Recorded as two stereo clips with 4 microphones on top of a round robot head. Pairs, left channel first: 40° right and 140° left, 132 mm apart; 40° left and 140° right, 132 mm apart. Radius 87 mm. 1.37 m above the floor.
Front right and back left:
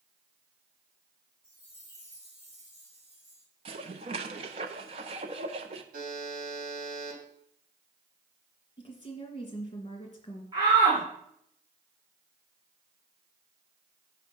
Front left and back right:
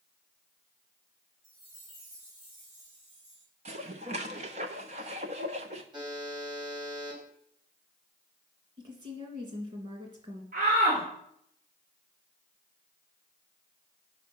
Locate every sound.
1.4 s a chime: 105° right, 5.5 m
3.6 s dishes clattering: straight behind, 0.6 m
5.9 s a buzzer: 160° left, 3.5 m
8.8 s a woman speaking: 95° right, 2.5 m
10.5 s a shout: 155° right, 2.5 m